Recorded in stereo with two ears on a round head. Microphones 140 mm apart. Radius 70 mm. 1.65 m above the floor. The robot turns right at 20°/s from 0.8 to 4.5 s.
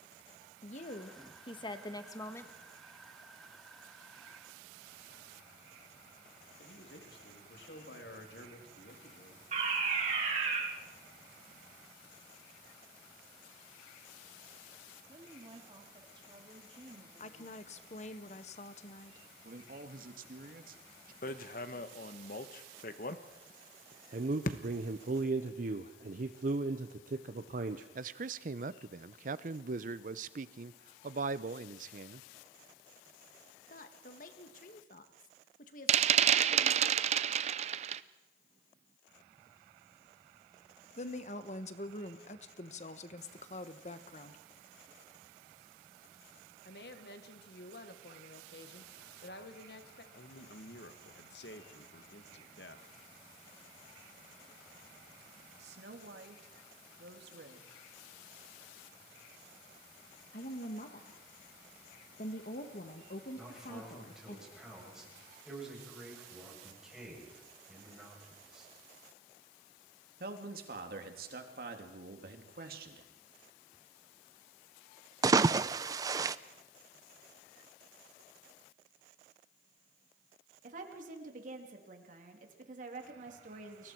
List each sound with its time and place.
0.6 s a woman speaking: 130° left, 1.7 m; by 2.5 s 165° left, 1.7 m
6.6 s a man speaking: 75° left (ahead or behind), 3.5 m
9.5 s a fire alarm: 45° right (ahead or behind), 4 m
15.1 s a woman speaking: 30° right (ahead or behind), 3 m
17.2 s a woman speaking: 45° left (ahead or behind), 1.1 m
19.4 s a man speaking: 55° right (ahead or behind), 2 m
21.2 s hammering: 55° left (ahead or behind), 1.2 m
24.1 s a man speaking: 55° right (ahead or behind), 1.0 m
27.9 s a man speaking: 50° right (ahead or behind), 0.8 m
33.7 s a woman speaking: 55° left (ahead or behind), 1.8 m
35.9 s a rattle: 40° right (ahead or behind), 0.6 m
41.0 s a woman speaking: 45° left (ahead or behind), 1.4 m
46.6 s a woman speaking: 70° left (ahead or behind), 2 m
50.1 s a man speaking: 80° left, 1.8 m
55.6 s a woman speaking: 75° right (ahead or behind), 3 m
60.3 s a woman speaking: 55° left (ahead or behind), 1.6 m
63.4 s a man speaking: 5° right (ahead or behind), 8.5 m
70.2 s a man speaking: 60° right (ahead or behind), 2.5 m
75.2 s a splash: 20° right (ahead or behind), 0.5 m
80.6 s a woman speaking: 55° right (ahead or behind), 3.5 m